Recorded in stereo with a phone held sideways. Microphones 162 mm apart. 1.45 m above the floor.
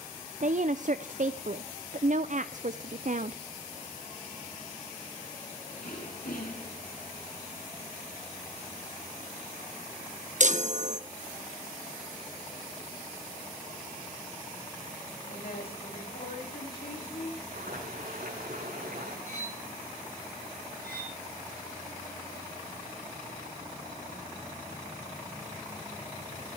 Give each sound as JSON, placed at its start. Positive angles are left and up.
{"t": 0.4, "sound": "a woman speaking", "side_deg": -55, "distance_m": 0.5}
{"t": 5.8, "sound": "throat clearing", "side_deg": 70, "distance_m": 8.0}
{"t": 10.4, "sound": "a chime", "side_deg": -55, "distance_m": 1.1}
{"t": 15.3, "sound": "a woman speaking", "side_deg": 90, "distance_m": 8.0}
{"t": 17.5, "sound": "boiling", "side_deg": -85, "distance_m": 10.0}
{"t": 19.2, "sound": "cutlery clinking", "side_deg": -65, "distance_m": 6.5}
{"t": 20.8, "sound": "cutlery clinking", "side_deg": -70, "distance_m": 2.5}